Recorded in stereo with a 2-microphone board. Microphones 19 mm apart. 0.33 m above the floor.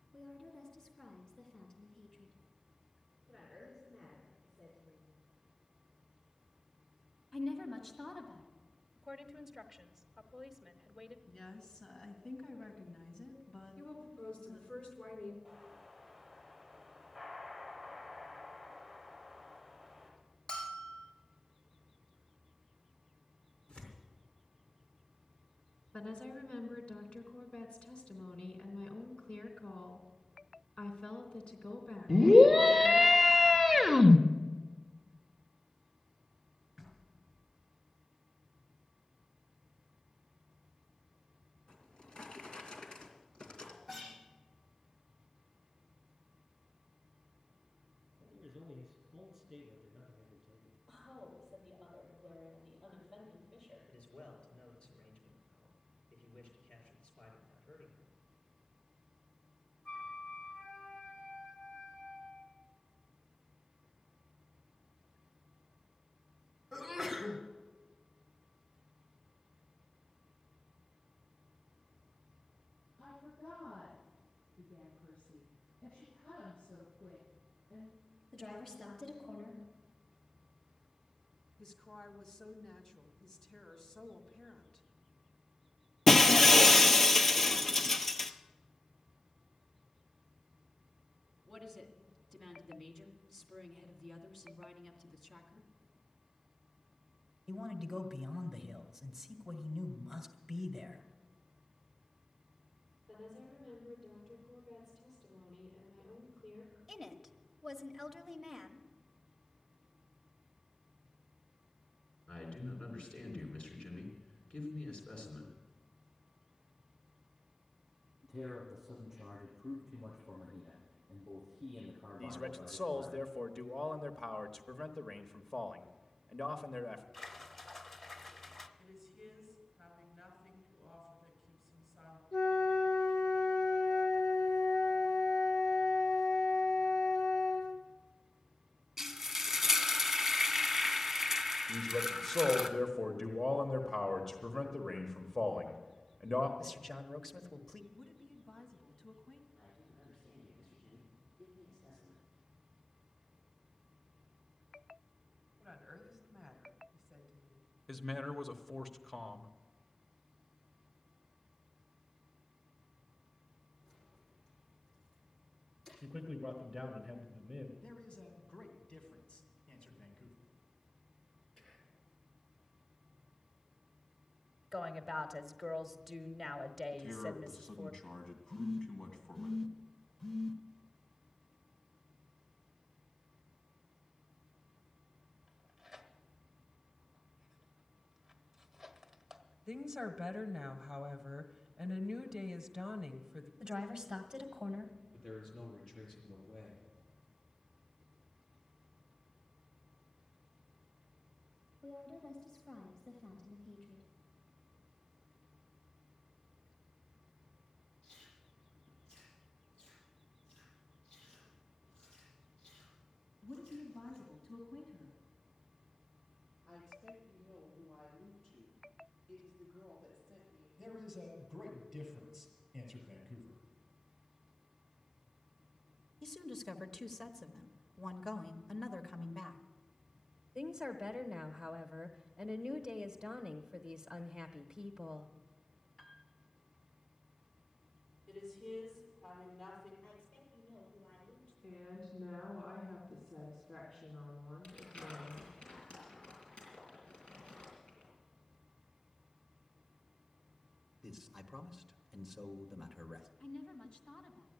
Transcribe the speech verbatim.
We ordered as describes the fountain of hatred. What on earth is the matter? Said he. I never much thought about it. According to instructions, a policeman had waited. Yes, I think I recognize it, but... You will propose to the first writing. But as I remembered Doctor Corbett's testimony and my own clear call, I felt that to go back... There's only his own statement and nothing I can tell you. Oh, said the other, glaring at the unoffending Fisher. It is well to know this arrangement, if you wish to capture the spider without hurting her. I forgot, began Percy, and she cut him so quick, and... The driver stopped at a corner. His cry was so natural, his terror so apparent. What is it? Demanded the major, spurring ahead of the others and riding up to the tracker. He wanted to go beyond the hills and seek what he knew must be there. But as I remembered Doctor Corbett's testimony and my own clear... In it was an elderly man. I do not understand you, Mister Jimmy. Give me a specimen. The terror of the sudden charge had proved too much for Mahina, and both he and the Carbine... These wretched souls therefore do all in their power to prevent the rain from falling, and often their effort... It is his having nothing to offer that keeps him silent. These wretched souls therefore do all in their power to prevent the rain from falling, and often... Mister John Rokesmith will plead... Would it be advisable to acquaint... I didn't understand you, Mister Jimmy. Give me a specimen. What on earth is the matter? He said to me. His manner was a forced calm. He quickly brought them down and handed them in. There is a great difference, answered Vancouver. Going about as girls do nowadays, terror said Missus Ford. Charge had proved too much for me. Things are better now, however, and a new day is dawning for the... The driver stopped at a corner. But there is no retracing the way. We ordered as describes the fountain of hatred. Would it be advisable to acquaint her? I expect you know who I allude to. It is the girl that sent me. There is a great difference, answered Vancouver. He soon discovered two sets of them, one going, another coming back. Things are better now, however, and a new day is dawning for these unhappy people. It is his having nothing. I expect you know who I allude to. And now I have the satisfaction on one as well. This I promised, and so the matter rests. I never much thought about it.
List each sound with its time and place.
0.1 s a woman speaking: 30° left (ahead or behind), 3.5 m
3.3 s a woman speaking: 10° left (ahead or behind), 4.5 m
7.3 s a woman speaking: 10° left (ahead or behind), 1.7 m
8.9 s a woman speaking: centre (ahead or behind), 1.2 m
11.2 s a woman speaking: 35° left (ahead or behind), 3 m
13.8 s a woman speaking: 65° left (ahead or behind), 4.5 m
15.4 s an explosion: centre (ahead or behind), 5.5 m
20.5 s a bell: 50° left (ahead or behind), 3.5 m
23.7 s tearing paper: 60° left (ahead or behind), 4 m
25.9 s a woman speaking: 70° left (ahead or behind), 3 m
32.1 s a scream: 5° left (ahead or behind), 1.0 m
36.8 s knocking: 5° right (ahead or behind), 5 m
41.7 s a drawer: 60° left (ahead or behind), 2.5 m
43.9 s a guitar: 15° left (ahead or behind), 6.5 m
48.2 s a man speaking: 20° right (ahead or behind), 4 m
50.9 s a woman speaking: 10° left (ahead or behind), 8 m
53.9 s a man speaking: 70° left (ahead or behind), 5.5 m
59.9 s a flute: 65° left (ahead or behind), 3.5 m
66.7 s a sneeze: 10° right (ahead or behind), 2.5 m
73.0 s a woman speaking: 80° left, 9.5 m
78.3 s a woman speaking: 25° left (ahead or behind), 5 m
81.6 s a woman speaking: 30° left (ahead or behind), 2.0 m
86.1 s breaking glass: 15° left (ahead or behind), 0.8 m
91.5 s a woman speaking: 15° left (ahead or behind), 2.5 m
97.5 s a man speaking: 10° right (ahead or behind), 2 m
103.1 s a woman speaking: 15° left (ahead or behind), 9 m
106.9 s a woman speaking: centre (ahead or behind), 1.1 m
112.3 s a man speaking: 70° left (ahead or behind), 3.5 m
118.2 s a man speaking: 20° right (ahead or behind), 6.5 m
122.2 s a man speaking: 20° left (ahead or behind), 1.0 m
127.1 s a splash: 20° left (ahead or behind), 1.0 m
128.8 s a woman speaking: 5° right (ahead or behind), 5 m
132.3 s a flute: 65° left (ahead or behind), 1.4 m
139.0 s frying: 15° right (ahead or behind), 1.1 m
141.7 s a man speaking: 15° left (ahead or behind), 1.3 m
146.6 s a man speaking: 20° left (ahead or behind), 1.3 m
147.9 s a woman speaking: 40° left (ahead or behind), 2 m
149.5 s a man speaking: 30° left (ahead or behind), 8.5 m
155.6 s a woman speaking: 10° right (ahead or behind), 2.5 m
157.9 s a man speaking: 10° left (ahead or behind), 0.9 m
163.8 s keys jangling: 25° left (ahead or behind), 9 m
166.0 s a man speaking: 5° right (ahead or behind), 1.6 m
167.8 s a man speaking: 65° left (ahead or behind), 2.5 m
171.6 s whispering: 35° left (ahead or behind), 3 m
174.7 s a woman speaking: centre (ahead or behind), 1.2 m
176.9 s a man speaking: 45° left (ahead or behind), 2 m
178.5 s a phone buzzing: 15° left (ahead or behind), 0.6 m
185.5 s tearing paper: 15° right (ahead or behind), 1.5 m
189.7 s a woman speaking: 30° right (ahead or behind), 1.2 m
193.6 s a woman speaking: 25° right (ahead or behind), 1.4 m
195.1 s a man speaking: 30° left (ahead or behind), 6 m
201.8 s a woman speaking: 35° left (ahead or behind), 2 m
208.0 s chewing: 45° left (ahead or behind), 7.5 m
213.4 s a woman speaking: 45° left (ahead or behind), 2.5 m
216.7 s a woman speaking: 35° left (ahead or behind), 9 m
220.8 s a man speaking: 5° right (ahead or behind), 5.5 m
226.2 s a woman speaking: 20° left (ahead or behind), 1.1 m
230.6 s a woman speaking: 25° right (ahead or behind), 0.9 m
236.0 s a piano: centre (ahead or behind), 1.9 m
238.3 s a woman speaking: 10° left (ahead or behind), 7.5 m
240.0 s a woman speaking: 70° left (ahead or behind), 8 m
241.6 s a woman speaking: 25° left (ahead or behind), 3 m
244.6 s crumpling: 75° left (ahead or behind), 6 m
251.0 s a man speaking: 5° right (ahead or behind), 1.2 m
253.4 s a woman speaking: 60° left (ahead or behind), 1.9 m